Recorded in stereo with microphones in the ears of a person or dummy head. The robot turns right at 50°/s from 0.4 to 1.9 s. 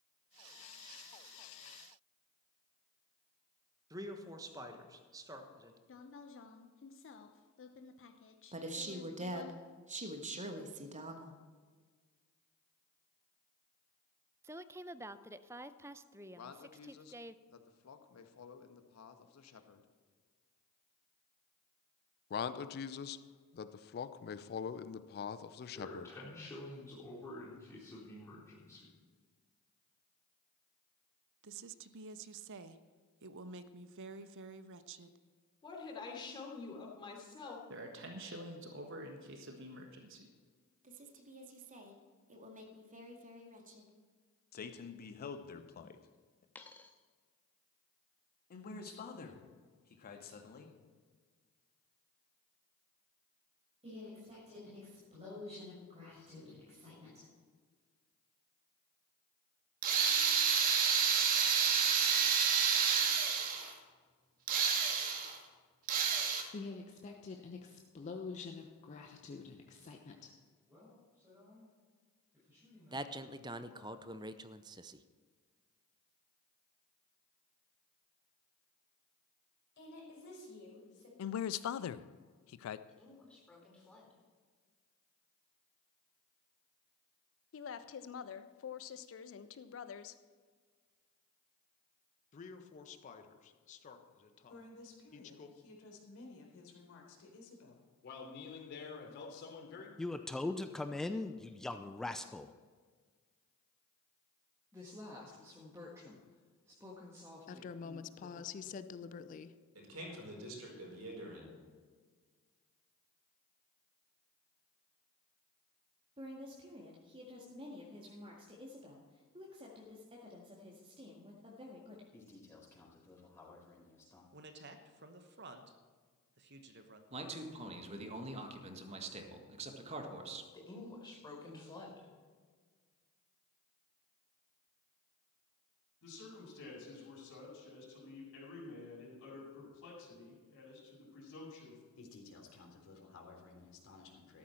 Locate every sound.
3.9 s a man speaking: 15° right (ahead or behind), 1.2 m
5.9 s a woman speaking: 60° left (ahead or behind), 0.9 m
8.5 s a woman speaking: 40° right (ahead or behind), 1.2 m
14.4 s a woman speaking: 10° right (ahead or behind), 0.5 m
16.4 s a man speaking: 75° left (ahead or behind), 1.6 m
22.3 s a man speaking: 45° left (ahead or behind), 0.6 m
25.8 s a man speaking: 10° left (ahead or behind), 4 m
31.4 s a woman speaking: 75° right (ahead or behind), 0.8 m
35.6 s a woman speaking: 30° left (ahead or behind), 3 m
37.7 s a man speaking: 70° right (ahead or behind), 1.4 m
40.8 s a woman speaking: 45° right (ahead or behind), 2.0 m
44.5 s a man speaking: 45° left (ahead or behind), 1.2 m
46.5 s a dropped coin: 5° left (ahead or behind), 0.7 m
48.5 s a man speaking: 45° left (ahead or behind), 2.0 m
53.8 s a woman speaking: 35° right (ahead or behind), 6 m
59.8 s a drill: 40° right (ahead or behind), 2 m
66.5 s a woman speaking: 40° left (ahead or behind), 1.0 m
70.7 s a man speaking: 15° right (ahead or behind), 6.5 m
72.9 s a man speaking: 30° right (ahead or behind), 0.6 m
79.8 s a woman speaking: 50° left (ahead or behind), 6.5 m
81.2 s a man speaking: 75° left (ahead or behind), 0.6 m
82.9 s a woman speaking: centre (ahead or behind), 4.5 m
87.5 s a woman speaking: 60° left (ahead or behind), 1.0 m
92.3 s a man speaking: 40° left (ahead or behind), 1.4 m
94.5 s a woman speaking: 75° left (ahead or behind), 4 m
98.0 s a man speaking: 65° left (ahead or behind), 4 m
100.0 s a man speaking: centre (ahead or behind), 0.6 m
104.7 s a woman speaking: 10° right (ahead or behind), 1.8 m
107.5 s a woman speaking: 40° left (ahead or behind), 0.8 m
109.8 s a man speaking: 75° right (ahead or behind), 4.5 m
116.2 s a woman speaking: 25° right (ahead or behind), 1.7 m
122.1 s a man speaking: 20° left (ahead or behind), 4 m
124.3 s a man speaking: 60° right (ahead or behind), 1.0 m
127.1 s a man speaking: 30° right (ahead or behind), 1.6 m
130.5 s a woman speaking: 20° left (ahead or behind), 3.5 m
136.0 s a man speaking: 65° left (ahead or behind), 7 m
142.0 s a man speaking: 80° left, 3.5 m